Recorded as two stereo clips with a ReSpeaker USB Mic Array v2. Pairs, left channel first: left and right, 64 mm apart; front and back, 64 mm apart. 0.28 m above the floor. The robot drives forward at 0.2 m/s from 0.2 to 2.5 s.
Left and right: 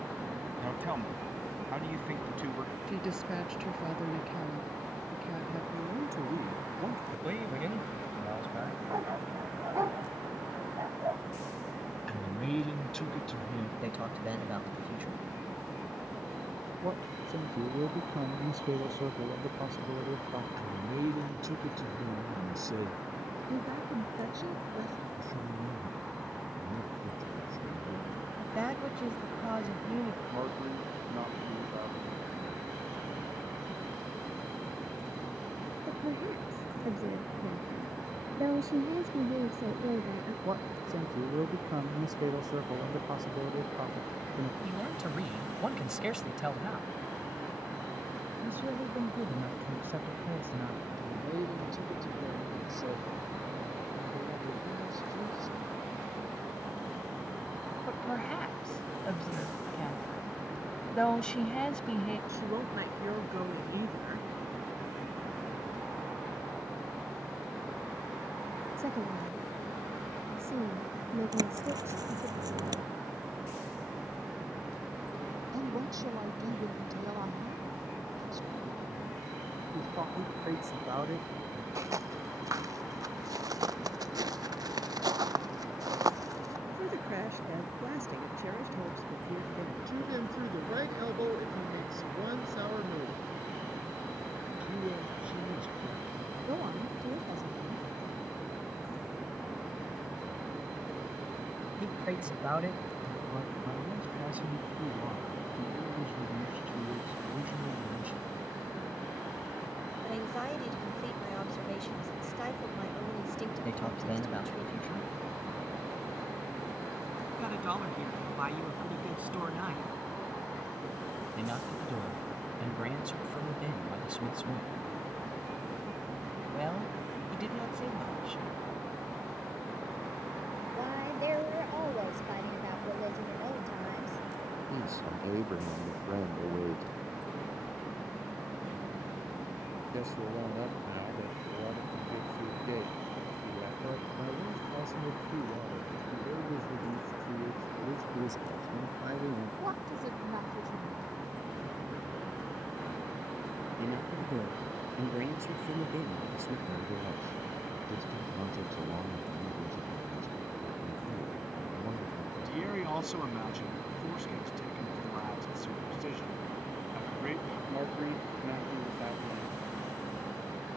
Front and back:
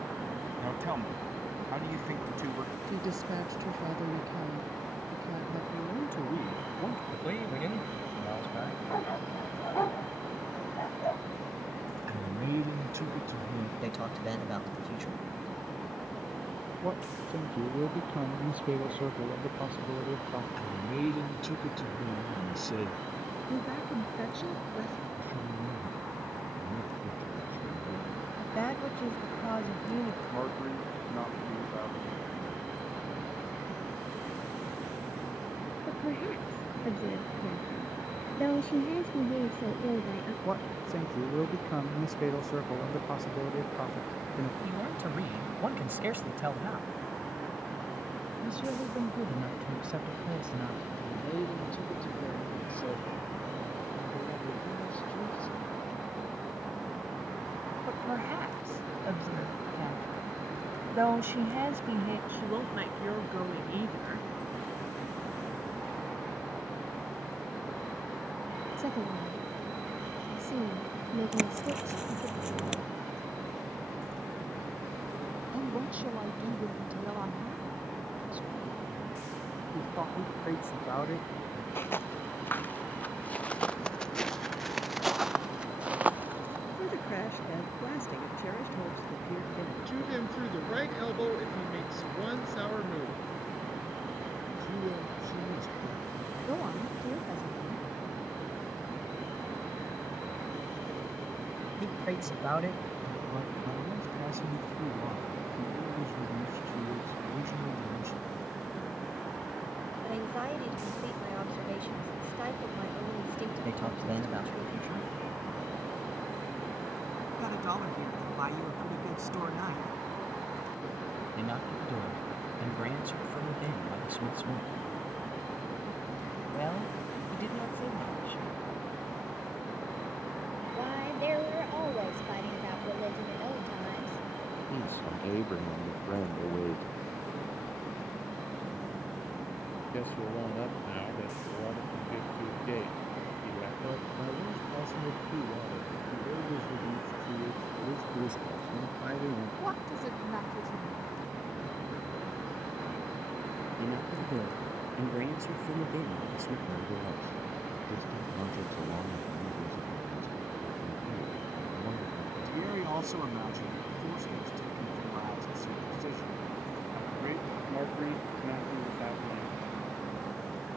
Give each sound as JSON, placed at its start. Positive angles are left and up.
{"t": 0.6, "sound": "a man speaking", "azimuth_deg": -140}
{"t": 2.9, "sound": "a woman speaking", "azimuth_deg": -170}
{"t": 5.7, "sound": "a man speaking", "azimuth_deg": -55}
{"t": 7.1, "sound": "a man speaking", "azimuth_deg": -40}
{"t": 8.9, "sound": "a dog barking", "azimuth_deg": -50}
{"t": 12.1, "sound": "a man speaking", "azimuth_deg": 170}
{"t": 13.8, "sound": "a man speaking", "azimuth_deg": -100}
{"t": 16.8, "sound": "a man speaking", "azimuth_deg": -110}
{"t": 20.6, "sound": "a man speaking", "azimuth_deg": -85}
{"t": 23.5, "sound": "a woman speaking", "azimuth_deg": -80}
{"t": 25.1, "sound": "a man speaking", "azimuth_deg": -125}
{"t": 28.4, "sound": "a woman speaking", "azimuth_deg": -35}
{"t": 30.3, "sound": "a man speaking", "azimuth_deg": -80}
{"t": 35.9, "sound": "a woman speaking", "azimuth_deg": -70}
{"t": 40.4, "sound": "a man speaking", "azimuth_deg": -85}
{"t": 44.6, "sound": "a man speaking", "azimuth_deg": -160}
{"t": 48.4, "sound": "a woman speaking", "azimuth_deg": -120}
{"t": 51.0, "sound": "a man speaking", "azimuth_deg": -70}
{"t": 57.9, "sound": "a woman speaking", "azimuth_deg": 160}
{"t": 62.3, "sound": "a woman speaking", "azimuth_deg": -125}
{"t": 68.8, "sound": "a woman speaking", "azimuth_deg": -140}
{"t": 71.3, "sound": "a bird", "azimuth_deg": -100}
{"t": 75.5, "sound": "a woman speaking", "azimuth_deg": -110}
{"t": 80.2, "sound": "a man speaking", "azimuth_deg": -55}
{"t": 81.8, "sound": "footsteps", "azimuth_deg": -50}
{"t": 86.7, "sound": "a man speaking", "azimuth_deg": -50}
{"t": 89.9, "sound": "a woman speaking", "azimuth_deg": -95}
{"t": 94.6, "sound": "a man speaking", "azimuth_deg": -160}
{"t": 96.5, "sound": "a woman speaking", "azimuth_deg": -105}
{"t": 101.8, "sound": "a man speaking", "azimuth_deg": -110}
{"t": 103.3, "sound": "a man speaking", "azimuth_deg": -150}
{"t": 110.0, "sound": "a woman speaking", "azimuth_deg": 165}
{"t": 113.6, "sound": "a man speaking", "azimuth_deg": 145}
{"t": 117.3, "sound": "a man speaking", "azimuth_deg": -155}
{"t": 121.3, "sound": "a man speaking", "azimuth_deg": -145}
{"t": 126.5, "sound": "a woman speaking", "azimuth_deg": -20}
{"t": 130.8, "sound": "a woman speaking", "azimuth_deg": -130}
{"t": 134.7, "sound": "a man speaking", "azimuth_deg": -55}
{"t": 139.9, "sound": "a man speaking", "azimuth_deg": -60}
{"t": 143.8, "sound": "a man speaking", "azimuth_deg": -130}
{"t": 148.1, "sound": "a man speaking", "azimuth_deg": -110}
{"t": 149.6, "sound": "a woman speaking", "azimuth_deg": -90}
{"t": 153.8, "sound": "a man speaking", "azimuth_deg": -135}
{"t": 156.7, "sound": "a man speaking", "azimuth_deg": -130}
{"t": 162.3, "sound": "a man speaking", "azimuth_deg": -170}
{"t": 167.7, "sound": "a man speaking", "azimuth_deg": -135}